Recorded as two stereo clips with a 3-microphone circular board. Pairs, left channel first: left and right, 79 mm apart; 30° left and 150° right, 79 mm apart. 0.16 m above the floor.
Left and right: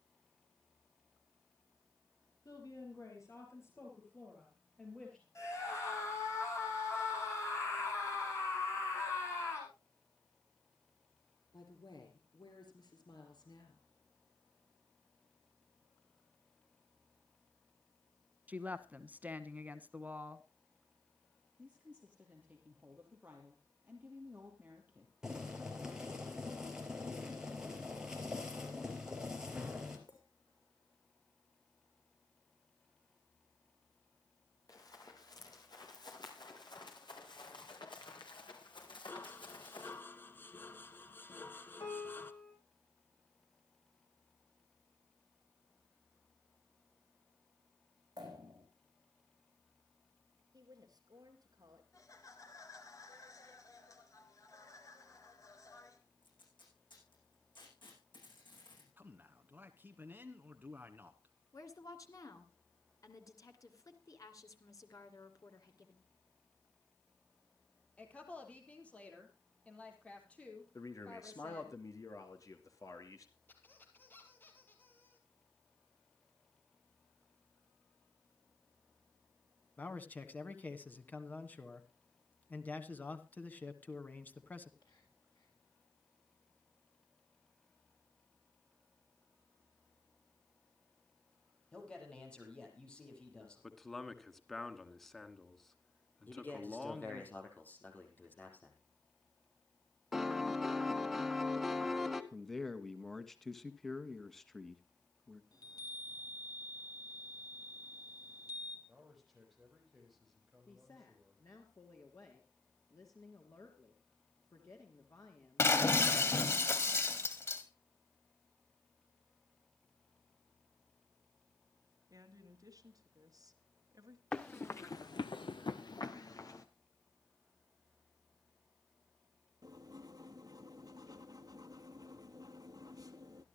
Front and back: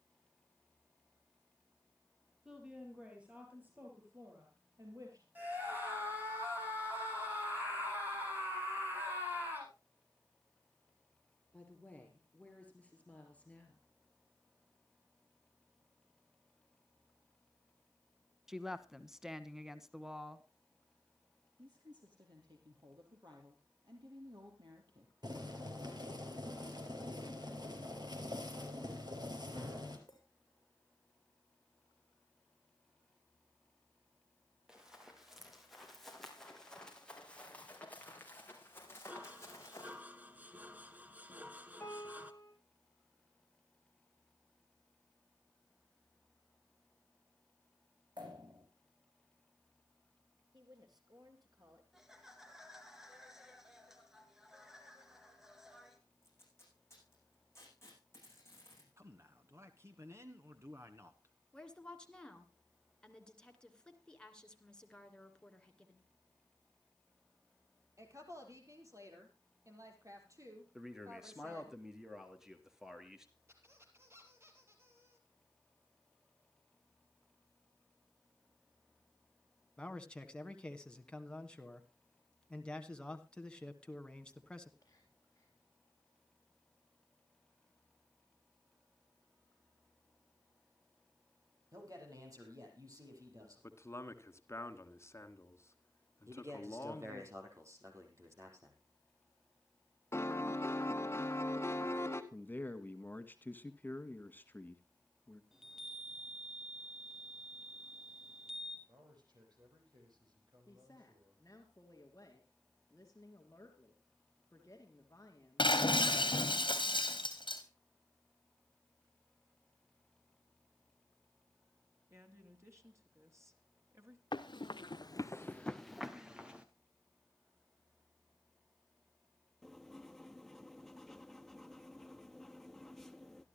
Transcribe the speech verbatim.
Sylvia and Grace often spoke with Flora and wished By the way, where is Missus Miles now? She left them standing against the wall. These consisted in taking hold of the bridle and giving the old mare a kick. He wouldn't have scorned to call it. Come now, do I keep an inn or do I not? Where's the watch now? And the detective flicked the ashes from a cigar the reporter had given. A couple of evenings later, in Lifecraft two, the reader Barbara may smile said, at the meteorology of the Far East. Bowers checks every case as it comes on shore and dashes off to the ship to arrange the present. He'll get an answer yet. You see if he doesn't. But Telemachus bound on his sandals and he took a long... He began to various articles snuggling into his knapsack. From there, we marched to Superior Street, where... Bowers checks every case as he comes on shore. He sat, now fully awake, listening alertly, forgetting the viand. And in addition to this, every...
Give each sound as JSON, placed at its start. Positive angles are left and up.
{"t": 2.5, "sound": "a woman speaking", "azimuth_deg": 125, "distance_m": 5.0}
{"t": 5.3, "sound": "a scream", "azimuth_deg": 145, "distance_m": 9.0}
{"t": 11.5, "sound": "a woman speaking", "azimuth_deg": 100, "distance_m": 3.0}
{"t": 18.5, "sound": "a woman speaking", "azimuth_deg": -75, "distance_m": 1.1}
{"t": 21.6, "sound": "a woman speaking", "azimuth_deg": -160, "distance_m": 3.5}
{"t": 25.2, "sound": "boiling", "azimuth_deg": -170, "distance_m": 4.0}
{"t": 30.1, "sound": "a clink", "azimuth_deg": 65, "distance_m": 7.0}
{"t": 34.7, "sound": "running footsteps", "azimuth_deg": 130, "distance_m": 5.5}
{"t": 39.1, "sound": "dishes clattering", "azimuth_deg": 145, "distance_m": 1.4}
{"t": 41.8, "sound": "a piano", "azimuth_deg": 100, "distance_m": 7.5}
{"t": 48.2, "sound": "a pop", "azimuth_deg": -130, "distance_m": 9.0}
{"t": 50.5, "sound": "a woman speaking", "azimuth_deg": -125, "distance_m": 3.5}
{"t": 51.9, "sound": "laughter", "azimuth_deg": 125, "distance_m": 2.0}
{"t": 56.2, "sound": "tape being pulled", "azimuth_deg": 85, "distance_m": 9.5}
{"t": 59.0, "sound": "a man speaking", "azimuth_deg": -140, "distance_m": 1.3}
{"t": 61.5, "sound": "a woman speaking", "azimuth_deg": 105, "distance_m": 2.5}
{"t": 68.0, "sound": "a woman speaking", "azimuth_deg": 165, "distance_m": 4.0}
{"t": 70.8, "sound": "a man speaking", "azimuth_deg": 125, "distance_m": 2.5}
{"t": 73.5, "sound": "a squeak", "azimuth_deg": 155, "distance_m": 3.0}
{"t": 79.8, "sound": "a man speaking", "azimuth_deg": 85, "distance_m": 1.3}
{"t": 84.8, "sound": "whispering", "azimuth_deg": 75, "distance_m": 7.0}
{"t": 91.7, "sound": "a man speaking", "azimuth_deg": 165, "distance_m": 6.0}
{"t": 93.6, "sound": "a man speaking", "azimuth_deg": 5, "distance_m": 1.5}
{"t": 96.3, "sound": "a man speaking", "azimuth_deg": 155, "distance_m": 4.5}
{"t": 100.1, "sound": "a piano", "azimuth_deg": 0, "distance_m": 1.3}
{"t": 102.3, "sound": "a man speaking", "azimuth_deg": 10, "distance_m": 1.4}
{"t": 105.5, "sound": "a chime", "azimuth_deg": 125, "distance_m": 3.5}
{"t": 108.9, "sound": "a man speaking", "azimuth_deg": 180, "distance_m": 6.0}
{"t": 110.7, "sound": "a woman speaking", "azimuth_deg": 65, "distance_m": 2.0}
{"t": 115.6, "sound": "breaking glass", "azimuth_deg": 35, "distance_m": 2.5}
{"t": 122.1, "sound": "a woman speaking", "azimuth_deg": -110, "distance_m": 2.5}
{"t": 124.3, "sound": "running footsteps", "azimuth_deg": 15, "distance_m": 1.4}
{"t": 129.6, "sound": "writing", "azimuth_deg": -60, "distance_m": 1.0}